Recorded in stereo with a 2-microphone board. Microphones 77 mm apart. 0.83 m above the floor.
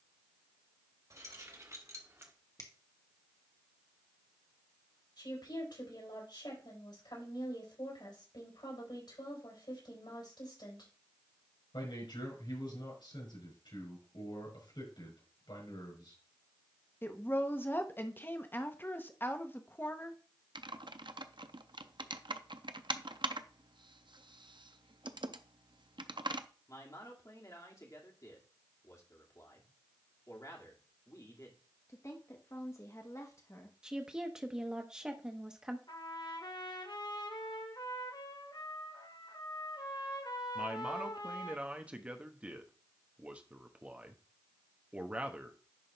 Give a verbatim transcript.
She appeared to be a large shipment was coming nearly athwart us, being probably twelve or fifteen miles distant. By nature, he was not sensitive to or afflicted by nerves. It rose up and came after us out of the corner. My monoplane and I together did, was the reply. Or rather, we did. To think that Phronsie had left her. She appeared to be a large shipment was coming. My monoplane and I together did, was the reply. Or rather,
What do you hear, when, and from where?
1.1 s keys jangling: 45° right (ahead or behind), 1.9 m; by 2.3 s 35° right (ahead or behind), 1.3 m
2.6 s a finger snap: 45° left (ahead or behind), 1.4 m
5.2 s a woman speaking: 65° left (ahead or behind), 4 m
11.7 s a man speaking: 75° left (ahead or behind), 5 m
17.0 s a woman speaking: 30° left (ahead or behind), 1.0 m
20.6 s typing on a keyboard: 75° right (ahead or behind), 0.5 m
26.7 s a man speaking: 45° left (ahead or behind), 2.5 m
31.9 s a woman speaking: 40° left (ahead or behind), 1.3 m
33.8 s a woman speaking: 10° right (ahead or behind), 0.9 m
35.9 s a trumpet: 70° left (ahead or behind), 1.5 m
40.5 s a man speaking: 15° right (ahead or behind), 1.0 m